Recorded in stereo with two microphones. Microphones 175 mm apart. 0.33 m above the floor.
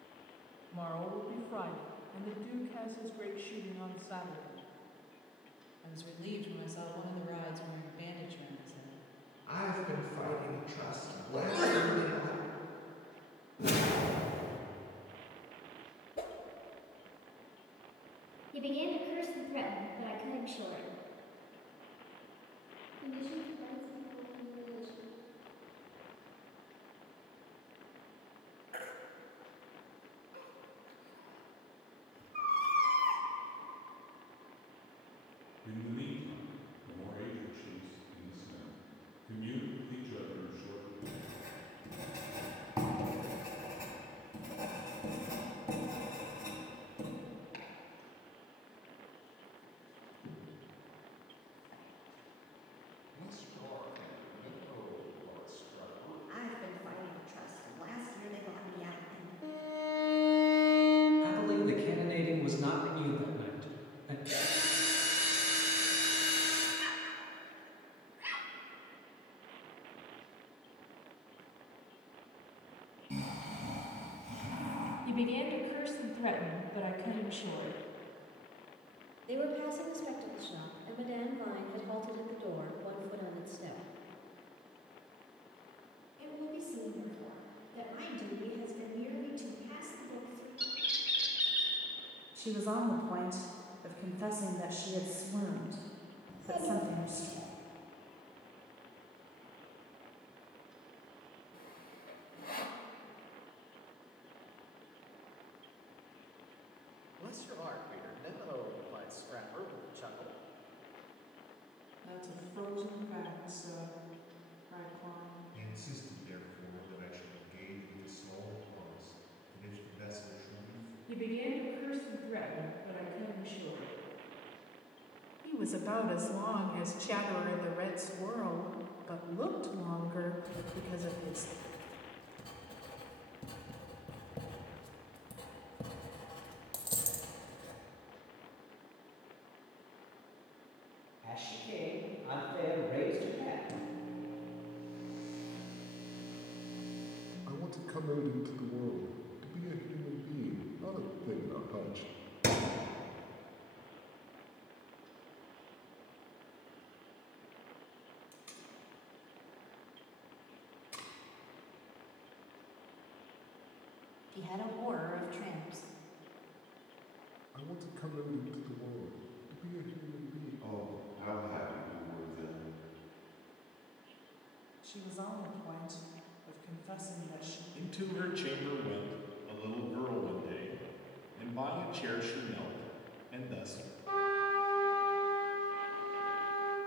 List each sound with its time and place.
0.7 s a woman speaking: 10° left (ahead or behind), 1.2 m
5.8 s a woman speaking: 40° left (ahead or behind), 1.3 m
9.5 s a woman speaking: 35° left (ahead or behind), 3.5 m
11.3 s a sneeze: 5° right (ahead or behind), 1.9 m
13.6 s a whoosh: 80° left, 1.2 m
16.2 s a whoosh: 55° left (ahead or behind), 1.0 m
18.5 s a woman speaking: 40° right (ahead or behind), 2.5 m
23.0 s a woman speaking: 10° right (ahead or behind), 3.5 m
28.7 s a baby crying: 60° right (ahead or behind), 0.9 m
35.6 s a man speaking: 25° right (ahead or behind), 3 m
41.0 s writing: 20° right (ahead or behind), 2.5 m
47.5 s chopping: 65° left (ahead or behind), 1.8 m
53.1 s a man speaking: 50° left (ahead or behind), 1.8 m
56.3 s a woman speaking: 5° right (ahead or behind), 1.3 m
59.4 s a violin: 20° left (ahead or behind), 1.0 m
61.2 s a man speaking: 25° right (ahead or behind), 2.5 m
64.2 s a drill: 35° left (ahead or behind), 3.5 m
66.8 s an explosion: 10° right (ahead or behind), 0.9 m
73.1 s snoring: 40° right (ahead or behind), 2.5 m
75.0 s a woman speaking: 40° left (ahead or behind), 1.9 m
79.2 s a woman speaking: 45° right (ahead or behind), 1.4 m
86.2 s a woman speaking: 25° right (ahead or behind), 4 m
90.6 s a bird: 10° right (ahead or behind), 1.8 m
92.3 s a woman speaking: 15° right (ahead or behind), 1.0 m
96.3 s a child speaking: 45° right (ahead or behind), 1.2 m
101.5 s sawing: 55° left (ahead or behind), 0.6 m
107.2 s a man speaking: 15° right (ahead or behind), 1.1 m
112.0 s a woman speaking: 30° right (ahead or behind), 3 m
115.5 s a man speaking: 70° left (ahead or behind), 3 m
121.1 s a woman speaking: 60° left (ahead or behind), 2 m
125.4 s a woman speaking: 15° left (ahead or behind), 1.1 m
130.4 s writing: 30° left (ahead or behind), 1.2 m
136.7 s a dropped coin: 25° right (ahead or behind), 0.8 m
141.2 s a man speaking: 40° right (ahead or behind), 1.5 m
143.7 s a microwave: 60° left (ahead or behind), 1.9 m
147.5 s a man speaking: 20° right (ahead or behind), 1.0 m
152.4 s a thud: 65° right (ahead or behind), 1.2 m
158.3 s tape being pulled: 10° right (ahead or behind), 1.5 m
164.3 s a woman speaking: 5° left (ahead or behind), 1.7 m
167.5 s a man speaking: 15° left (ahead or behind), 1.3 m
170.6 s a man speaking: 25° right (ahead or behind), 2.5 m
174.8 s a woman speaking: 30° left (ahead or behind), 1.9 m
177.7 s a man speaking: 5° right (ahead or behind), 2 m
184.1 s a trumpet: 35° left (ahead or behind), 1.6 m